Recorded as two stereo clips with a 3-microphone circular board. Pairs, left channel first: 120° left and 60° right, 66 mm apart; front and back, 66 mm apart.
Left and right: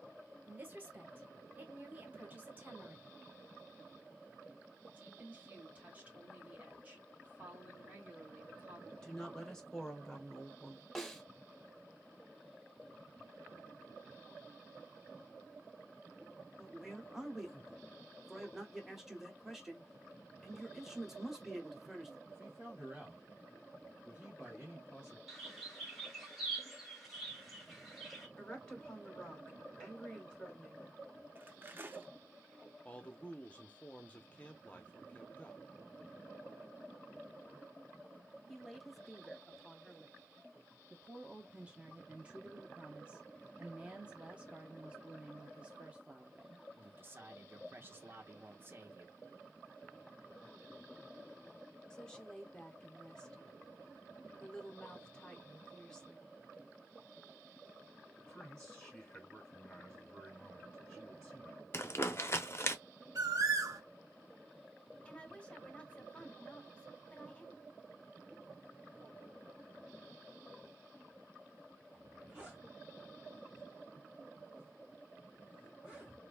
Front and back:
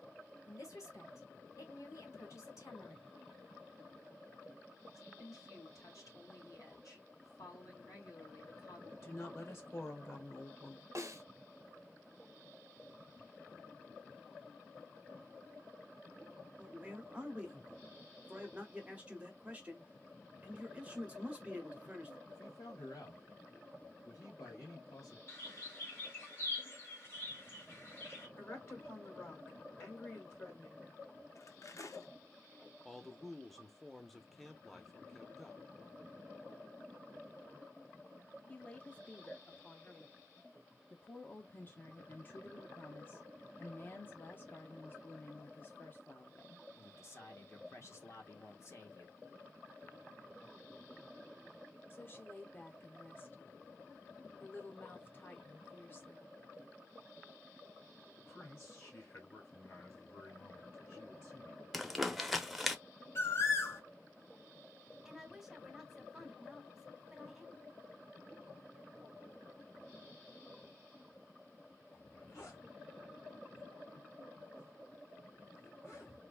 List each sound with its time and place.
0.5 s a woman speaking: straight ahead, 2.5 m
4.8 s a woman speaking: 5° left, 2.5 m
8.9 s a woman speaking: 40° left, 1.5 m
10.9 s a snare drum: 155° right, 0.7 m
16.6 s a man speaking: 135° right, 1.2 m
22.3 s a man speaking: straight ahead, 1.6 m
25.3 s a bird: 30° left, 1.6 m
28.4 s a woman speaking: 45° left, 2 m
31.4 s cutlery clinking: 10° right, 0.5 m
32.9 s a man speaking: 85° left, 0.6 m
38.5 s a woman speaking: 30° left, 0.6 m
40.9 s a woman speaking: 5° right, 0.7 m
46.7 s a man speaking: 20° right, 1.0 m
51.9 s a woman speaking: 45° left, 1.1 m
58.2 s a man speaking: 45° left, 2.5 m
61.7 s crumpling: 90° left, 0.5 m
63.1 s a bird: 40° right, 0.9 m
65.0 s a woman speaking: 110° left, 0.9 m
71.9 s a zipper: 10° left, 2.5 m